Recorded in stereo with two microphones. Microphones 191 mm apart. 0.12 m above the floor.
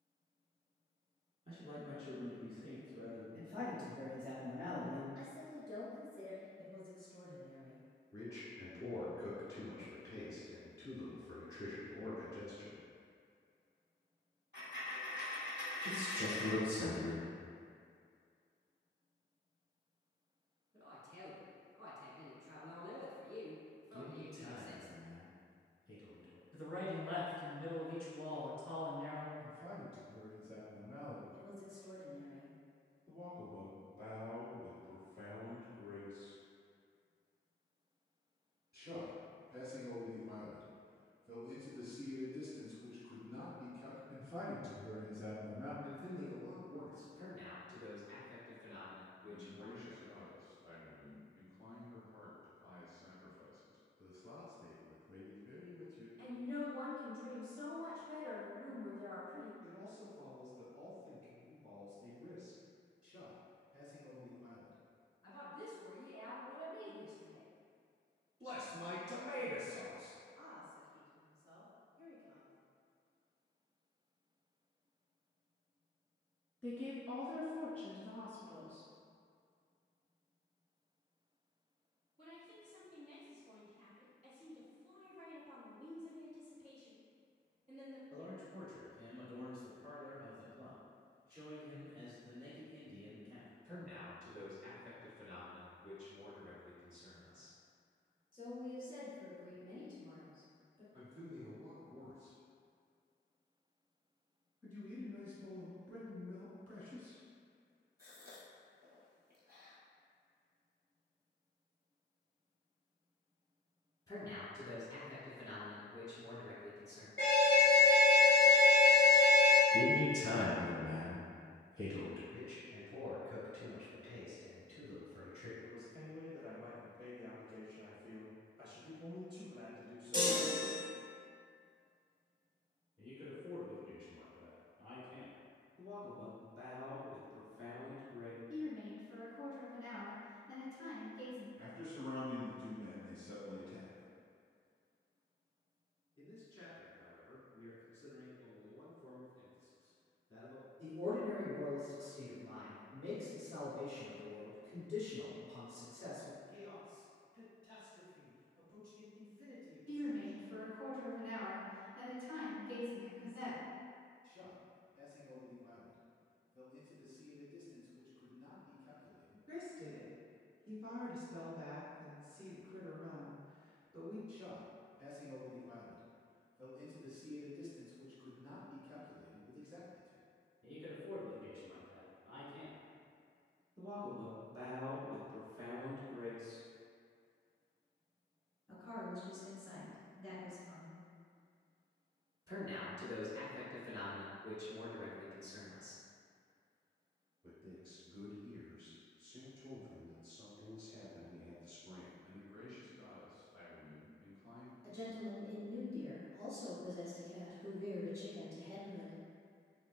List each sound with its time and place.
1.4 s a man speaking: 30° right (ahead or behind), 1.1 m
3.3 s a man speaking: 40° right (ahead or behind), 1.5 m
5.2 s a woman speaking: 20° left (ahead or behind), 1.1 m
6.6 s a woman speaking: 25° left (ahead or behind), 1.1 m
8.1 s a man speaking: 20° left (ahead or behind), 1.1 m
14.5 s a dropped coin: 60° right (ahead or behind), 1.6 m
15.8 s a man speaking: 10° right (ahead or behind), 1.1 m
20.7 s a man speaking: 15° right (ahead or behind), 1.1 m
23.9 s a man speaking: 20° left (ahead or behind), 1.2 m
26.5 s a man speaking: 5° left (ahead or behind), 1.3 m
29.4 s a man speaking: 35° right (ahead or behind), 1.8 m
31.3 s a woman speaking: centre (ahead or behind), 1.8 m
33.1 s a man speaking: 50° right (ahead or behind), 1.6 m
38.7 s a man speaking: 20° right (ahead or behind), 1.3 m
44.1 s a man speaking: 15° right (ahead or behind), 1.7 m
45.8 s a man speaking: 20° right (ahead or behind), 1.3 m
47.1 s a man speaking: 40° right (ahead or behind), 1.5 m
49.3 s a man speaking: 20° right (ahead or behind), 1.4 m
54.0 s a man speaking: 15° left (ahead or behind), 1.1 m
56.2 s a woman speaking: 50° right (ahead or behind), 1.6 m
59.6 s a man speaking: 40° right (ahead or behind), 1.7 m
63.0 s a man speaking: 5° right (ahead or behind), 1.2 m
65.2 s a woman speaking: 20° left (ahead or behind), 1.2 m
68.4 s a man speaking: 35° right (ahead or behind), 1.4 m
70.3 s a woman speaking: 15° right (ahead or behind), 1.2 m
76.6 s a woman speaking: 10° left (ahead or behind), 1.2 m
82.2 s a woman speaking: 40° right (ahead or behind), 1.6 m
88.1 s a man speaking: 25° right (ahead or behind), 1.7 m
93.6 s a man speaking: centre (ahead or behind), 1.9 m
98.3 s a woman speaking: 25° right (ahead or behind), 1.7 m
100.9 s a man speaking: 30° right (ahead or behind), 1.7 m
104.6 s a man speaking: 10° left (ahead or behind), 1.5 m
108.0 s a gasp: 55° right (ahead or behind), 0.9 m
114.1 s a man speaking: 15° left (ahead or behind), 1.4 m
117.2 s an alarm: 20° right (ahead or behind), 1.7 m
119.7 s a man speaking: 20° left (ahead or behind), 1.3 m
122.3 s a man speaking: 30° right (ahead or behind), 2.0 m
125.6 s a man speaking: 25° right (ahead or behind), 1.2 m
130.1 s a chime: 25° right (ahead or behind), 0.8 m
133.0 s a man speaking: 30° right (ahead or behind), 1.9 m
135.8 s a man speaking: 20° right (ahead or behind), 1.6 m
138.5 s a woman speaking: 20° left (ahead or behind), 1.6 m
141.6 s a man speaking: 40° right (ahead or behind), 2.0 m
146.2 s a man speaking: 15° left (ahead or behind), 1.1 m
150.8 s a man speaking: 35° right (ahead or behind), 1.9 m
156.5 s a man speaking: 35° right (ahead or behind), 1.7 m
159.9 s a woman speaking: 10° right (ahead or behind), 1.3 m
164.2 s a man speaking: 25° right (ahead or behind), 1.6 m
169.5 s a woman speaking: 25° right (ahead or behind), 1.4 m
174.3 s a man speaking: 5° right (ahead or behind), 1.1 m
180.6 s a man speaking: 10° right (ahead or behind), 1.3 m
183.8 s a man speaking: 15° right (ahead or behind), 1.0 m
188.7 s a woman speaking: centre (ahead or behind), 1.9 m
192.5 s a man speaking: 20° right (ahead or behind), 1.0 m
197.4 s a man speaking: 25° right (ahead or behind), 1.8 m
202.2 s a man speaking: centre (ahead or behind), 1.1 m
204.8 s a woman speaking: 15° right (ahead or behind), 1.4 m